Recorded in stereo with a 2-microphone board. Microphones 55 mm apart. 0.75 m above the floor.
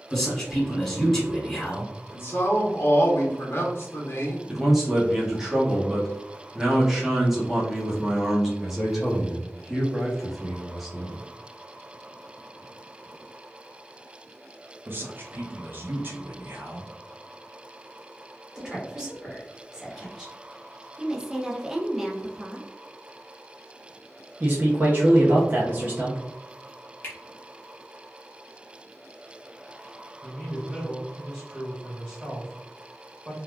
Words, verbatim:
For such people as you two, anyhow. In solemn awe we pronounce the name. It once led me into trouble, but now it shines upon me with my arms. As I tell you, he arrived with me last night. For such people as you two, anyhow. The tripe for supper, said Ketch. You may say that of any man, Papa. You speak quite truly about that, Mister Stump. We needed little, it is true, for herself, but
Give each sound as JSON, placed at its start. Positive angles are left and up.
{"t": 0.1, "sound": "a man speaking", "side_deg": 0, "distance_m": 1.9}
{"t": 2.1, "sound": "a man speaking", "side_deg": 45, "distance_m": 1.1}
{"t": 4.5, "sound": "a man speaking", "side_deg": -5, "distance_m": 0.8}
{"t": 8.6, "sound": "a man speaking", "side_deg": -5, "distance_m": 0.9}
{"t": 14.8, "sound": "a man speaking", "side_deg": -40, "distance_m": 0.6}
{"t": 18.6, "sound": "a woman speaking", "side_deg": -10, "distance_m": 1.5}
{"t": 21.0, "sound": "a woman speaking", "side_deg": -10, "distance_m": 0.5}
{"t": 24.4, "sound": "a man speaking", "side_deg": -40, "distance_m": 0.6}
{"t": 27.0, "sound": "a finger snap", "side_deg": 35, "distance_m": 0.9}
{"t": 30.2, "sound": "a man speaking", "side_deg": -10, "distance_m": 1.6}